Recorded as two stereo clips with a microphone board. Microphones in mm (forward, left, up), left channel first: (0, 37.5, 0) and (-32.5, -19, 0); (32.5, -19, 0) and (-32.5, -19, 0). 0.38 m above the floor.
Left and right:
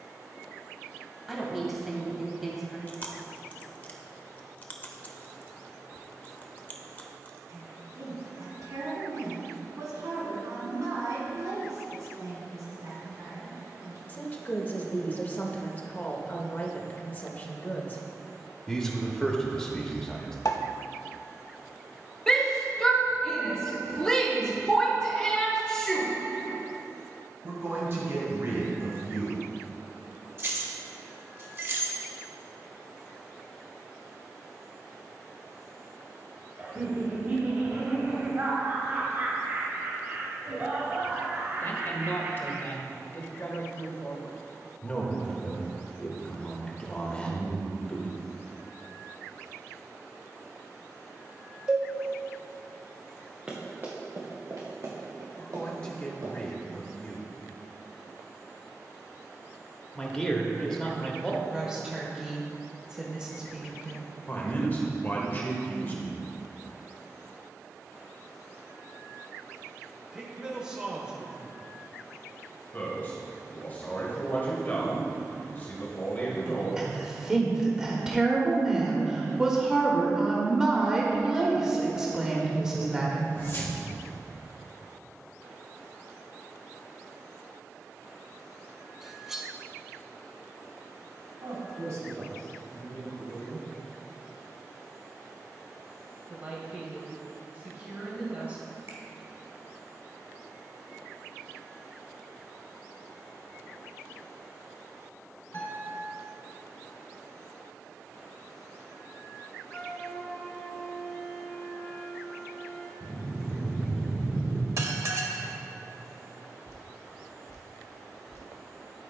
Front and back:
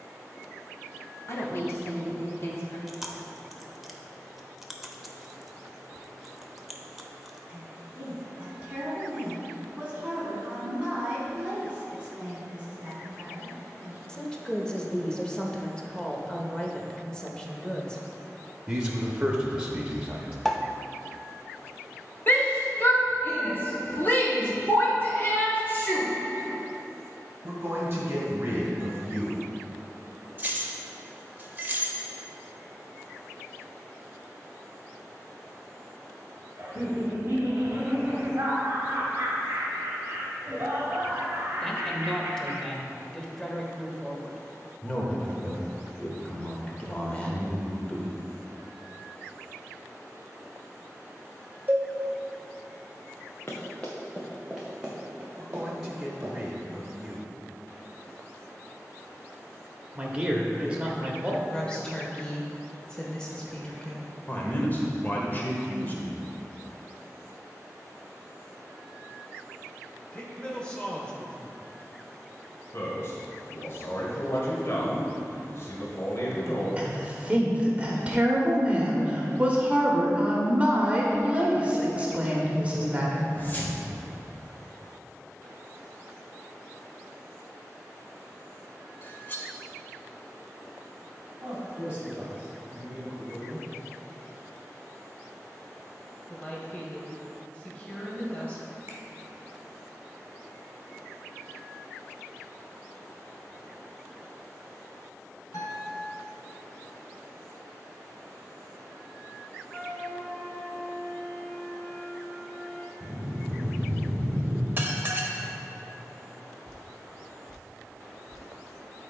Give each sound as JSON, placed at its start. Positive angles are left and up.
{"t": 1.3, "sound": "a woman speaking", "azimuth_deg": -35, "distance_m": 1.7}
{"t": 2.9, "sound": "chewing", "azimuth_deg": 95, "distance_m": 0.7}
{"t": 7.5, "sound": "a woman speaking", "azimuth_deg": -115, "distance_m": 3.0}
{"t": 14.1, "sound": "a woman speaking", "azimuth_deg": 60, "distance_m": 0.9}
{"t": 18.7, "sound": "a man speaking", "azimuth_deg": 125, "distance_m": 0.8}
{"t": 20.4, "sound": "a pop", "azimuth_deg": 85, "distance_m": 0.5}
{"t": 22.3, "sound": "a shout", "azimuth_deg": -5, "distance_m": 1.6}
{"t": 27.4, "sound": "a man speaking", "azimuth_deg": -145, "distance_m": 2.0}
{"t": 30.4, "sound": "keys jangling", "azimuth_deg": -135, "distance_m": 0.8}
{"t": 36.6, "sound": "laughter", "azimuth_deg": -155, "distance_m": 1.8}
{"t": 41.6, "sound": "a man speaking", "azimuth_deg": 75, "distance_m": 1.0}
{"t": 44.8, "sound": "a man speaking", "azimuth_deg": 30, "distance_m": 1.3}
{"t": 51.7, "sound": "a cowbell", "azimuth_deg": -175, "distance_m": 1.6}
{"t": 53.5, "sound": "running footsteps", "azimuth_deg": -50, "distance_m": 1.9}
{"t": 55.4, "sound": "a man speaking", "azimuth_deg": 110, "distance_m": 0.9}
{"t": 60.0, "sound": "a man speaking", "azimuth_deg": 130, "distance_m": 0.9}
{"t": 61.5, "sound": "a woman speaking", "azimuth_deg": -55, "distance_m": 1.1}
{"t": 64.3, "sound": "a man speaking", "azimuth_deg": 30, "distance_m": 1.3}
{"t": 70.1, "sound": "a man speaking", "azimuth_deg": -55, "distance_m": 1.4}
{"t": 72.7, "sound": "a man speaking", "azimuth_deg": 15, "distance_m": 1.3}
{"t": 76.8, "sound": "a woman speaking", "azimuth_deg": 180, "distance_m": 1.2}
{"t": 83.3, "sound": "a whoosh", "azimuth_deg": 40, "distance_m": 1.2}
{"t": 89.0, "sound": "cutlery clinking", "azimuth_deg": -40, "distance_m": 0.8}
{"t": 91.4, "sound": "a man speaking", "azimuth_deg": -115, "distance_m": 2.0}
{"t": 96.3, "sound": "a woman speaking", "azimuth_deg": -60, "distance_m": 1.6}
{"t": 98.9, "sound": "a finger snap", "azimuth_deg": -145, "distance_m": 1.6}
{"t": 105.5, "sound": "a guitar", "azimuth_deg": 15, "distance_m": 2.5}
{"t": 109.7, "sound": "a flute", "azimuth_deg": 20, "distance_m": 1.5}
{"t": 113.0, "sound": "breathing", "azimuth_deg": -145, "distance_m": 1.4}
{"t": 114.8, "sound": "dishes clattering", "azimuth_deg": -130, "distance_m": 0.8}
{"t": 116.7, "sound": "dripping", "azimuth_deg": 85, "distance_m": 1.3}